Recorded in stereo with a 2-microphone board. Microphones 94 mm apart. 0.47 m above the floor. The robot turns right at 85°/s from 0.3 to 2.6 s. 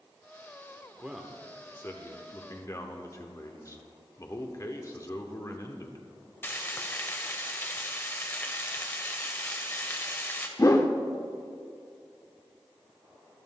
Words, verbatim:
Well, said he, looking down on the two ladies, the whole case is over and ended.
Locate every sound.
1.0 s a man speaking: 25° right, 0.9 m; by 6.0 s 110° left, 0.9 m
6.4 s frying: 25° left (ahead or behind), 0.8 m
10.6 s a whoosh: 35° left (ahead or behind), 0.6 m